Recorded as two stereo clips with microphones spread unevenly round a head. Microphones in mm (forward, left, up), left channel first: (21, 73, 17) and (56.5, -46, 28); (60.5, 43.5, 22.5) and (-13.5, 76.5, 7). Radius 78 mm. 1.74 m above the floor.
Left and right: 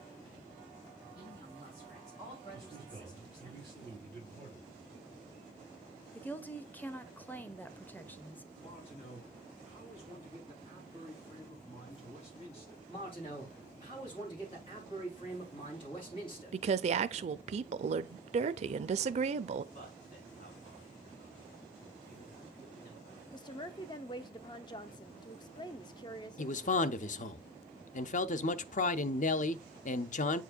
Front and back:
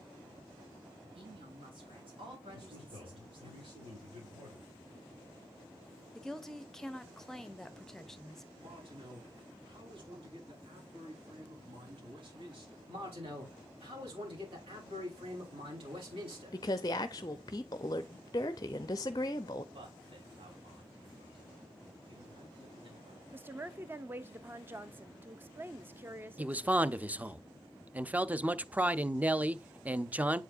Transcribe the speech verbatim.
All brothers and sisters. The guilty cannot claim that protections. Martineau, how is one to get the Atbury frame of mind to Westminster? Martineau, how is one to get the Atbury frame of mind to Westminster? Because the actual people are dirty and disagreeable. Mister Murphy then waited upon Johnson to explain this curious... He was fond of his home, and felt as much pride in Nellie and John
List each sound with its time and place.
1.1 s a woman speaking: 175° left, 6.5 m
2.5 s a man speaking: 170° right, 6 m
6.2 s a woman speaking: 35° left, 0.6 m
8.6 s a man speaking: 160° left, 4 m
12.9 s a man speaking: 165° left, 3.5 m
16.5 s a woman speaking: 60° right, 0.5 m
19.7 s a man speaking: 140° left, 3.5 m
23.3 s a woman speaking: 100° left, 0.5 m
26.4 s a man speaking: 80° left, 0.6 m